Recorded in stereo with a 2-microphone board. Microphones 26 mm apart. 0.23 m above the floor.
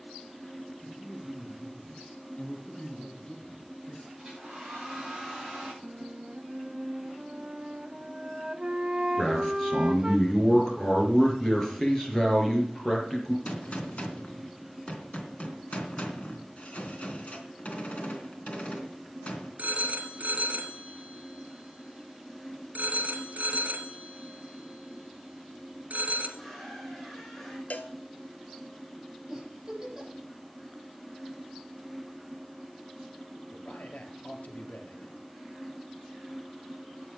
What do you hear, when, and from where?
0.8 s a man speaking: 25° left (ahead or behind), 4 m; by 4.1 s 40° left (ahead or behind), 2.0 m
4.2 s a hair dryer: 15° right (ahead or behind), 7 m
5.8 s a flute: 30° right (ahead or behind), 0.7 m
9.2 s a man speaking: 15° left (ahead or behind), 5 m
13.4 s a gunshot: 60° left (ahead or behind), 3 m
19.6 s a phone ringing: 70° right (ahead or behind), 2.5 m
26.4 s a squeak: 5° left (ahead or behind), 5.5 m
27.7 s a cowbell: 85° left, 1.0 m
29.3 s a giggle: 20° right (ahead or behind), 8 m
33.5 s a man speaking: 70° left (ahead or behind), 4 m